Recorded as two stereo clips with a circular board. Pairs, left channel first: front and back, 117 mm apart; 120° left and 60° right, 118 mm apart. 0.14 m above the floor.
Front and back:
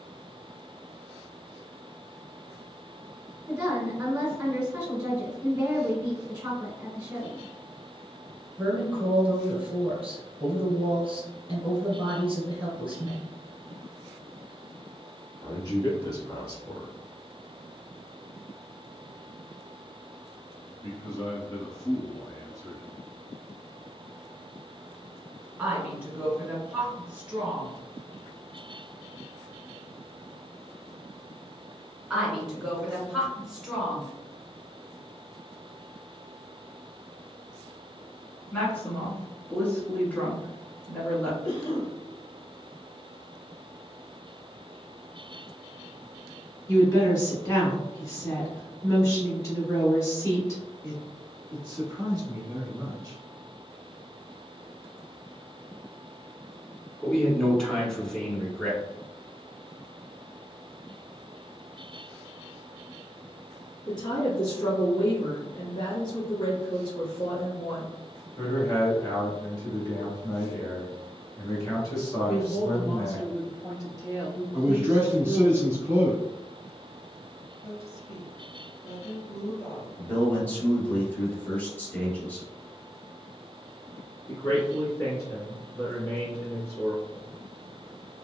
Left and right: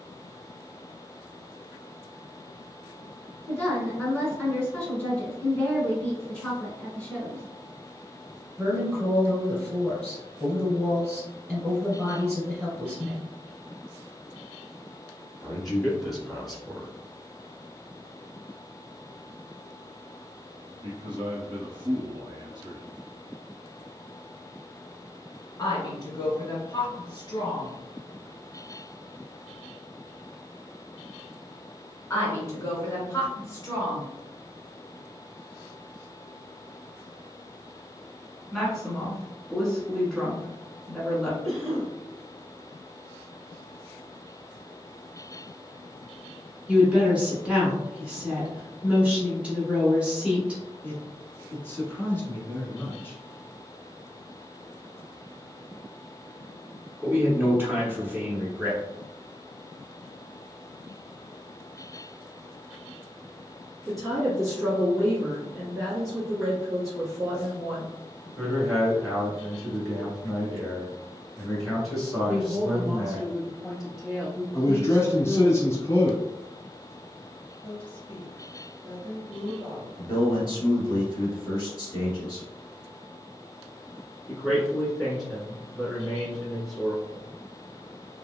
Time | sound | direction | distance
3.5 | a woman speaking | 170° right | 1.5 m
8.6 | a woman speaking | 115° right | 1.2 m
15.4 | a man speaking | 25° left | 1.3 m
20.7 | a man speaking | 30° right | 1.8 m
25.6 | a woman speaking | 110° left | 1.6 m
32.1 | a woman speaking | 100° left | 1.7 m
38.5 | a woman speaking | 40° left | 1.3 m
41.4 | a cough | 30° left | 2.0 m
46.7 | a woman speaking | 5° left | 1.8 m
50.8 | a man speaking | 175° left | 1.3 m
57.0 | a man speaking | 75° right | 1.1 m
63.9 | a woman speaking | 30° left | 1.4 m
68.4 | a man speaking | 30° left | 2.0 m
72.2 | a woman speaking | 20° left | 1.5 m
74.5 | a man speaking | 145° left | 1.5 m
77.6 | a woman speaking | 45° left | 1.9 m
80.0 | a man speaking | 65° left | 1.4 m
84.3 | a man speaking | 25° left | 1.6 m